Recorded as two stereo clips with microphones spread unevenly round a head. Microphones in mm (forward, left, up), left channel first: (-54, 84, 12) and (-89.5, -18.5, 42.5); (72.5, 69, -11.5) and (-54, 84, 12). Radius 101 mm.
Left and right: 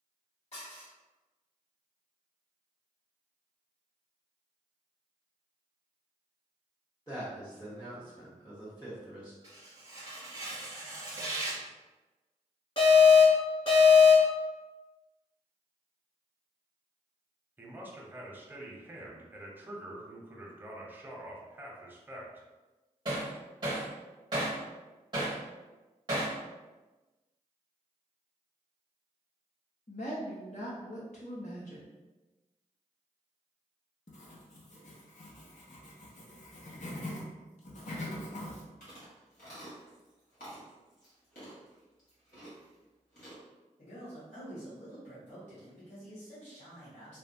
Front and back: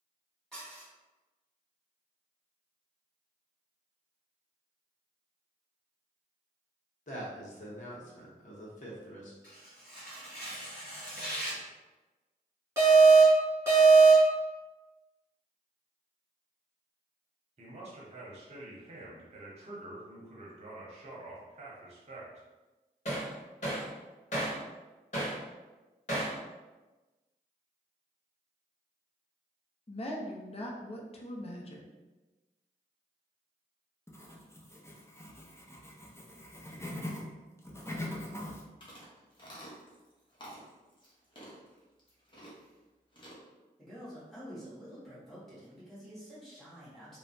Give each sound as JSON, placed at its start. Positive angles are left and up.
{"t": 0.5, "sound": "dishes clattering", "azimuth_deg": 85, "distance_m": 1.6}
{"t": 7.1, "sound": "a man speaking", "azimuth_deg": -5, "distance_m": 0.8}
{"t": 9.4, "sound": "tearing paper", "azimuth_deg": -50, "distance_m": 0.8}
{"t": 12.8, "sound": "an alarm", "azimuth_deg": 105, "distance_m": 1.8}
{"t": 17.6, "sound": "a man speaking", "azimuth_deg": -170, "distance_m": 0.7}
{"t": 23.1, "sound": "hammering", "azimuth_deg": -60, "distance_m": 0.6}
{"t": 29.9, "sound": "a woman speaking", "azimuth_deg": 30, "distance_m": 0.5}
{"t": 34.1, "sound": "writing", "azimuth_deg": 65, "distance_m": 0.6}
{"t": 38.8, "sound": "chewing", "azimuth_deg": 50, "distance_m": 1.0}
{"t": 43.8, "sound": "a man speaking", "azimuth_deg": 85, "distance_m": 1.5}